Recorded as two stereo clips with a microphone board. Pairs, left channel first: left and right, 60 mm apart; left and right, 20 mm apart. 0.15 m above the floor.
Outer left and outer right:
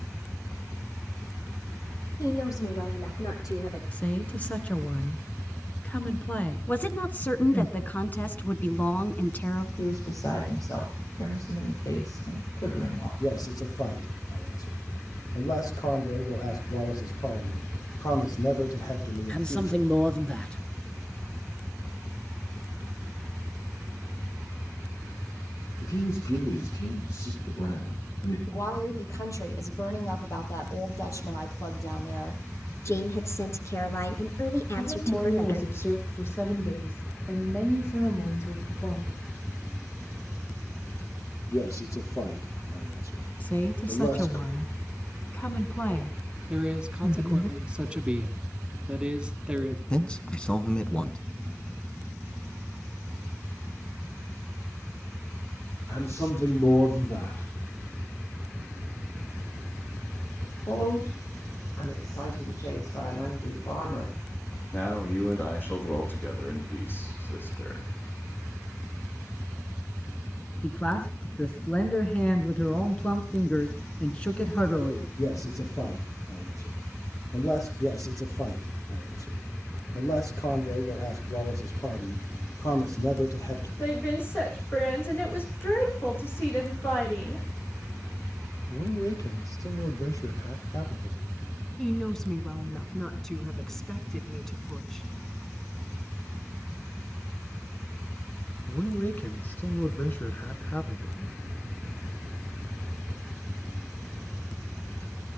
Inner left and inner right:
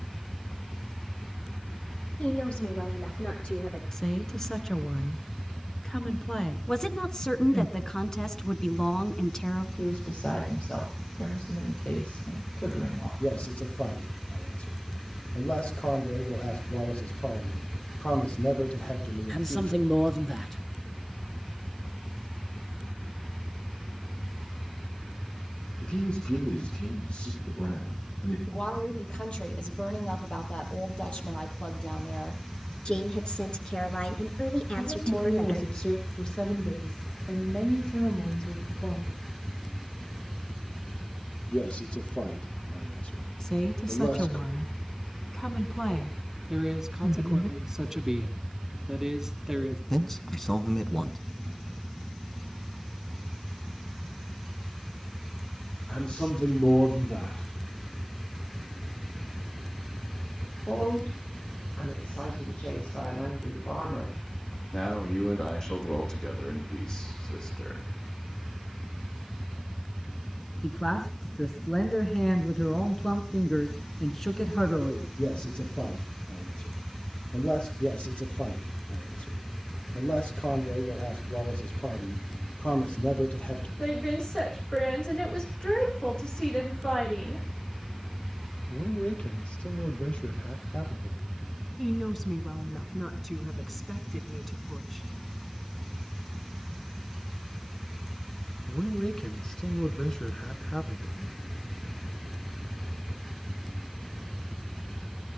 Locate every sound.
2.2 s a woman speaking: 75° left (ahead or behind), 7 m; by 3.8 s 80° left, 7.5 m
3.9 s a woman speaking: 25° left (ahead or behind), 1.9 m
6.7 s a woman speaking: 30° left (ahead or behind), 1.2 m
9.8 s a woman speaking: 70° left (ahead or behind), 5 m
13.2 s a man speaking: 75° left (ahead or behind), 6 m
19.3 s a man speaking: 15° left (ahead or behind), 2.0 m
25.8 s a man speaking: 75° left (ahead or behind), 7 m
28.5 s a woman speaking: 60° left (ahead or behind), 4 m
32.9 s a woman speaking: 50° left (ahead or behind), 2.5 m
34.8 s a woman speaking: 45° left (ahead or behind), 6.5 m
41.5 s a man speaking: 65° left (ahead or behind), 5.5 m
43.4 s a woman speaking: 30° left (ahead or behind), 1.8 m
46.5 s a man speaking: 15° right (ahead or behind), 1.6 m
49.9 s a man speaking: 15° left (ahead or behind), 1.0 m
55.9 s a man speaking: 50° left (ahead or behind), 4.5 m
60.7 s a woman speaking: 75° left (ahead or behind), 7 m
64.7 s a man speaking: 35° left (ahead or behind), 7.5 m
70.6 s a man speaking: 20° left (ahead or behind), 2 m
75.2 s a man speaking: 60° left (ahead or behind), 4.5 m
77.8 s a man speaking: 70° left (ahead or behind), 4.5 m
83.8 s a woman speaking: 40° left (ahead or behind), 8 m
88.7 s a man speaking: 70° left (ahead or behind), 3.5 m
91.8 s a woman speaking: 10° left (ahead or behind), 1.7 m
98.7 s a man speaking: 30° left (ahead or behind), 1.6 m